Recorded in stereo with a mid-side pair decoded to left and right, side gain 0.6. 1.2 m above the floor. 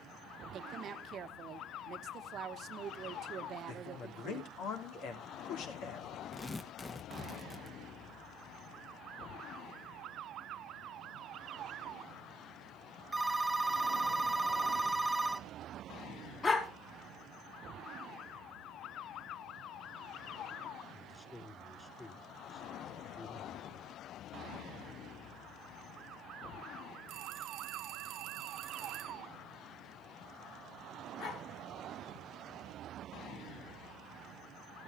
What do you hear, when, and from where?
0.5 s a woman speaking: 50° right, 1.0 m
3.7 s a man speaking: 65° left, 3 m
6.3 s tearing paper: 20° left, 1.2 m
13.1 s a phone ringing: 10° right, 0.7 m
16.4 s a dog barking: 35° left, 3.5 m
20.9 s a man speaking: 15° left, 3.5 m
27.1 s a phone ringing: 65° right, 1.3 m
31.2 s a dog barking: 60° left, 3 m